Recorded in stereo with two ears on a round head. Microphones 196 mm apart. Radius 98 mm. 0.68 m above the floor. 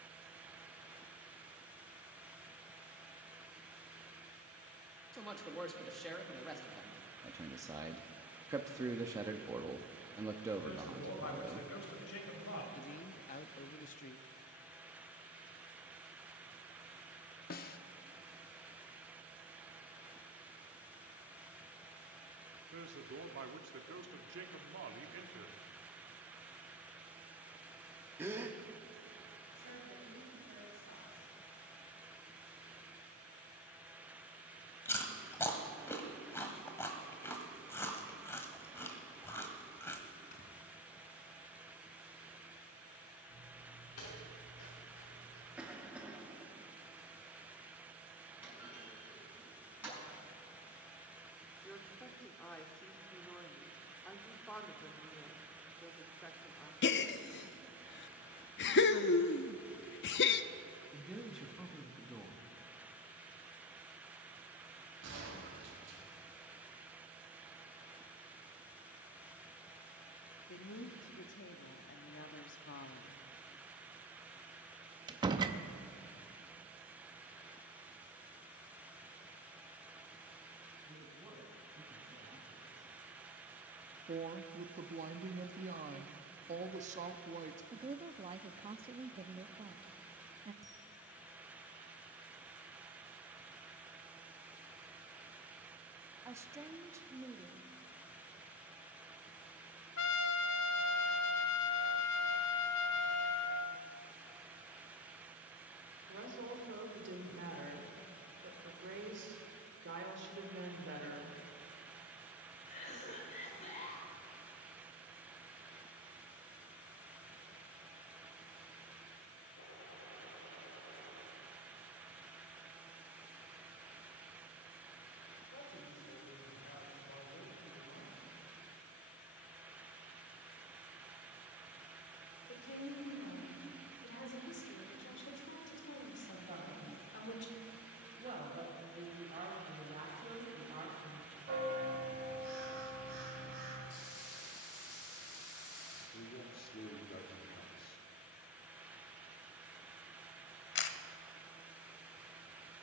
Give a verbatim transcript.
So much the worse for the sheriff and the rest of them. I turned aside, crept through the shattered portal, and looked over There's Dawn's the highway to the ghost of Jacob Hub. Leaned out over the street. There's the door by which the ghost of Jacob Marley entered. Serve the beef and curry sauce. Your expectant eyes cease to annoy me. I grew fond of them in the end, those expectant eyes. And there was your father at the door. They moved to the table and the others followed. Will it work? We can try afterwards. Or, with the blinding of the eye, all the soft light. A glimmer of light had constantly hidden their front. And a strange meeting. Russ all hoped it didn't matter, but for Grace, Giles should have known better. That's a useful thing to have, Sparlow, for your money. It came from home. It has a history which I shall try to tell you some days, and which... Well, but is the art of the lasso the art from which... We walked slowly back to the house.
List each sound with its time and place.
5.1 s a man speaking: centre (ahead or behind), 1.3 m
7.2 s a man speaking: 15° right (ahead or behind), 0.6 m
10.6 s a man speaking: 70° left (ahead or behind), 2.5 m
12.8 s a man speaking: 35° left (ahead or behind), 0.6 m
17.5 s a snare drum: 40° left (ahead or behind), 0.6 m
22.7 s a man speaking: 55° right (ahead or behind), 1.1 m
28.2 s a gasp: 10° right (ahead or behind), 0.8 m
29.6 s a woman speaking: 65° right (ahead or behind), 5 m
34.9 s chewing: 10° left (ahead or behind), 1.3 m
40.3 s snoring: 40° left (ahead or behind), 2.5 m
43.3 s footsteps: 85° left, 5.5 m; by 45.5 s 70° left (ahead or behind), 5 m
45.6 s a cough: 5° right (ahead or behind), 1.6 m
48.4 s a clunk: 10° right (ahead or behind), 6 m
51.6 s a woman speaking: 5° left (ahead or behind), 1.2 m
56.8 s a gasp: 50° left (ahead or behind), 0.5 m
60.9 s a man speaking: 5° right (ahead or behind), 1.0 m
65.0 s a gunshot: 60° right (ahead or behind), 4.5 m
70.5 s a woman speaking: 55° left (ahead or behind), 0.9 m
75.1 s a door slam: 20° right (ahead or behind), 0.6 m
80.8 s a man speaking: 15° right (ahead or behind), 4.5 m
84.1 s a woman speaking: 35° right (ahead or behind), 0.7 m
87.7 s a woman speaking: 25° right (ahead or behind), 0.5 m
90.6 s a camera shutter: 15° left (ahead or behind), 1.7 m
96.2 s a woman speaking: 15° right (ahead or behind), 0.6 m
100.0 s a trumpet: 60° left (ahead or behind), 0.7 m
106.1 s a woman speaking: 55° right (ahead or behind), 2.5 m
112.7 s a cough: 35° left (ahead or behind), 3.5 m
119.6 s a gunshot: 65° left (ahead or behind), 4 m
125.5 s a man speaking: 55° left (ahead or behind), 3 m
132.5 s a woman speaking: 55° left (ahead or behind), 2 m
136.5 s a man speaking: 30° right (ahead or behind), 3 m
141.5 s a bell: 50° right (ahead or behind), 4 m
143.9 s frying: 80° left, 6.5 m
146.1 s a man speaking: 45° left (ahead or behind), 1.5 m
150.8 s a camera shutter: 55° left (ahead or behind), 0.8 m